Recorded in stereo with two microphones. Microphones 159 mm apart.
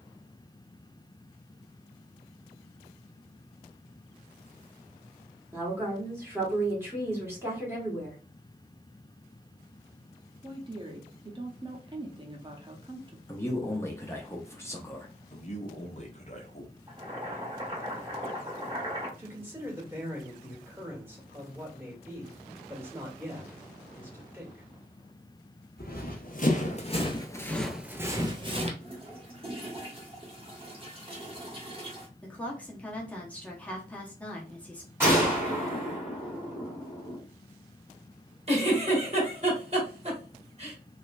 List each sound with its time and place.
5.5 s a woman speaking: 15° right (ahead or behind), 1.8 m
10.4 s a woman speaking: 30° right (ahead or behind), 0.8 m
13.3 s a man speaking: 15° left (ahead or behind), 0.6 m
15.3 s a man speaking: 40° left (ahead or behind), 1.0 m
16.9 s boiling: 30° right (ahead or behind), 1.7 m
19.2 s a man speaking: 15° right (ahead or behind), 1.9 m
25.8 s running footsteps: 65° left (ahead or behind), 1.2 m; by 28.7 s 35° right (ahead or behind), 0.9 m
28.8 s a toilet flushing: 30° right (ahead or behind), 1.6 m
32.2 s a woman speaking: 10° left (ahead or behind), 1.0 m
35.0 s a gunshot: 15° right (ahead or behind), 2 m
38.5 s a giggle: 40° right (ahead or behind), 1.6 m